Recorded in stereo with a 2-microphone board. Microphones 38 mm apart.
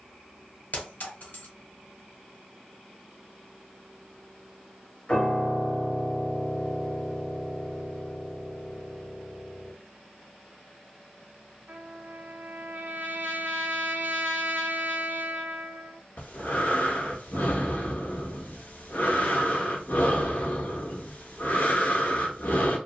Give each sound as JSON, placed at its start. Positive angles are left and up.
{"t": 0.7, "sound": "a clink", "side_deg": 60, "distance_m": 1.5}
{"t": 5.1, "sound": "a piano", "side_deg": 35, "distance_m": 1.7}
{"t": 11.7, "sound": "a trumpet", "side_deg": -70, "distance_m": 0.8}
{"t": 16.2, "sound": "breathing", "side_deg": 75, "distance_m": 1.1}